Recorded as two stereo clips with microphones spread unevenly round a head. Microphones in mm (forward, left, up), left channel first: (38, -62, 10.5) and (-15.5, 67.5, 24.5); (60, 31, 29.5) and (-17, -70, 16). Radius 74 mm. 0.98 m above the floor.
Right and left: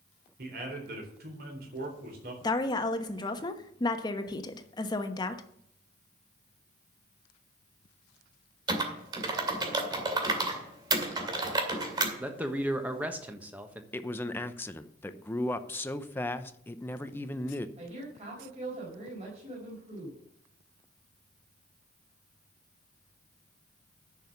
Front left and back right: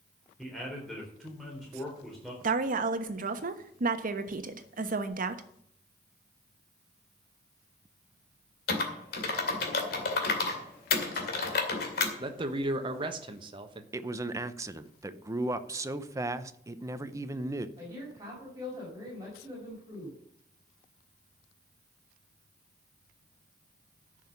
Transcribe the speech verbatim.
He added that if two men's work was not... Daria Alexandrovna? Matvey repeated, as though in doubt. Let the reader arrest himself. And it was an accident that grew up so fast it never even knew. I hear Copperfield have very much to have improved.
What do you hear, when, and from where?
0.4 s a man speaking: 145° left, 3.5 m
2.4 s a woman speaking: 130° right, 1.1 m
8.7 s typing on a keyboard: 50° left, 2 m
12.2 s a man speaking: 165° right, 1.2 m
13.9 s a man speaking: 115° right, 0.7 m
17.8 s a woman speaking: 165° left, 4.5 m